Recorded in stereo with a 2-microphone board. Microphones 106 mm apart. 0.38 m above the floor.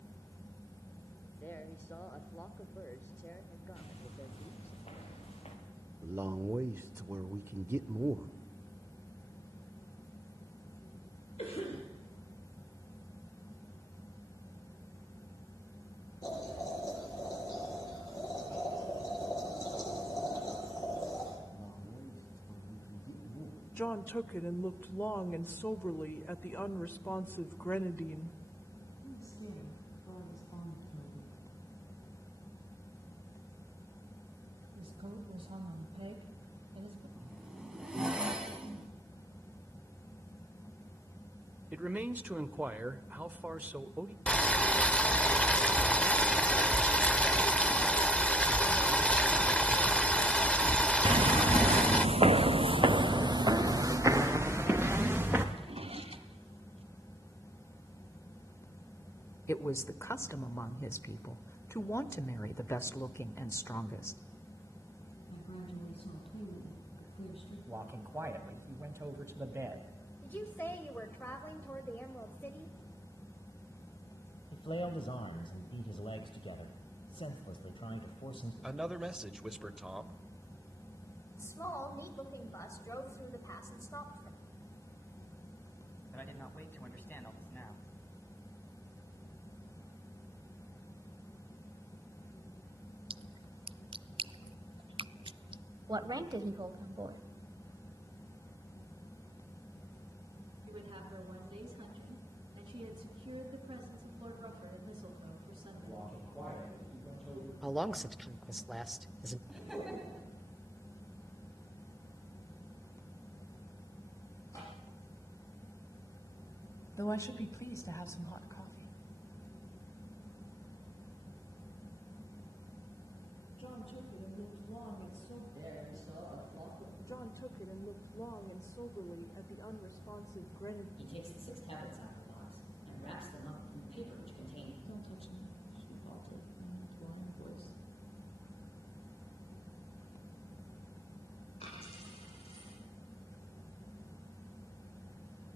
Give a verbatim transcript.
There he saw a flock of birds tearing a garment with their beaks. Long ways to where we can get more. John took it and looked long and soberly at the unresponsive grenadine. His coat was hung on a peg in his bag. It remains to inquire how far so odious. It was the custom among his people to want to marry the best-looking and strongest. Walking quietly, he went over to the bed. Did you say you were traveling toward the Emerald City? He flailed his arms and beat his legs together, senselessly trying to force him. Another message, whispered Tom. A small, neat-looking bus drove through the pass and stopped them. But I did not wait to understand all this now. What rank did he hold on board? He would have her one day's hunting, and she had secured the presence of Lord Rufford and Mistletoe for some time. How long such conquest last is it? Though I should be pleased to have some hot coffee. John took it and looked long and soberly. There he saw a flock of John took it and looked long and soberly at the unresponsive grenadine. He takes the six tablets out of the box and wraps them up in paper which contain. Don't touch them, she faltered in a drawling voice.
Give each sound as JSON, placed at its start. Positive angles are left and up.
{"t": 1.4, "sound": "a man speaking", "side_deg": 20, "distance_m": 1.2}
{"t": 3.8, "sound": "footsteps", "side_deg": 80, "distance_m": 6.0}
{"t": 6.0, "sound": "a man speaking", "side_deg": -20, "distance_m": 0.8}
{"t": 11.4, "sound": "a cough", "side_deg": 70, "distance_m": 6.5}
{"t": 16.2, "sound": "boiling", "side_deg": 35, "distance_m": 10.0}
{"t": 21.5, "sound": "a man speaking", "side_deg": 30, "distance_m": 2.5}
{"t": 23.8, "sound": "a woman speaking", "side_deg": 20, "distance_m": 0.9}
{"t": 29.0, "sound": "a woman speaking", "side_deg": 30, "distance_m": 2.5}
{"t": 34.8, "sound": "a woman speaking", "side_deg": -60, "distance_m": 1.7}
{"t": 37.2, "sound": "a zipper", "side_deg": -10, "distance_m": 3.0}
{"t": 41.7, "sound": "a man speaking", "side_deg": -15, "distance_m": 1.0}
{"t": 44.3, "sound": "boiling", "side_deg": 10, "distance_m": 1.0}
{"t": 51.0, "sound": "footsteps", "side_deg": -60, "distance_m": 1.7}
{"t": 55.6, "sound": "a drawer", "side_deg": -70, "distance_m": 1.6}
{"t": 59.5, "sound": "a woman speaking", "side_deg": 25, "distance_m": 0.9}
{"t": 65.3, "sound": "a woman speaking", "side_deg": 65, "distance_m": 4.0}
{"t": 67.7, "sound": "a man speaking", "side_deg": -25, "distance_m": 1.9}
{"t": 70.2, "sound": "a woman speaking", "side_deg": 20, "distance_m": 1.5}
{"t": 74.5, "sound": "a man speaking", "side_deg": 55, "distance_m": 1.5}
{"t": 78.6, "sound": "a man speaking", "side_deg": -10, "distance_m": 1.2}
{"t": 81.4, "sound": "a woman speaking", "side_deg": 25, "distance_m": 2.0}
{"t": 86.1, "sound": "a man speaking", "side_deg": 20, "distance_m": 2.5}
{"t": 93.1, "sound": "a splash", "side_deg": -60, "distance_m": 0.5}
{"t": 95.9, "sound": "a woman speaking", "side_deg": -40, "distance_m": 1.7}
{"t": 100.7, "sound": "a woman speaking", "side_deg": -50, "distance_m": 5.0}
{"t": 105.8, "sound": "a man speaking", "side_deg": 5, "distance_m": 9.0}
{"t": 107.6, "sound": "a man speaking", "side_deg": 0, "distance_m": 0.8}
{"t": 109.5, "sound": "laughter", "side_deg": -5, "distance_m": 5.0}
{"t": 114.5, "sound": "tapping", "side_deg": 25, "distance_m": 9.0}
{"t": 117.0, "sound": "a woman speaking", "side_deg": 30, "distance_m": 2.0}
{"t": 123.6, "sound": "a woman speaking", "side_deg": 65, "distance_m": 7.0}
{"t": 125.5, "sound": "a man speaking", "side_deg": -35, "distance_m": 8.5}
{"t": 127.1, "sound": "a woman speaking", "side_deg": 30, "distance_m": 1.2}
{"t": 131.0, "sound": "a man speaking", "side_deg": 65, "distance_m": 9.5}
{"t": 134.9, "sound": "a woman speaking", "side_deg": 70, "distance_m": 4.0}
{"t": 141.6, "sound": "a dropped coin", "side_deg": 70, "distance_m": 9.5}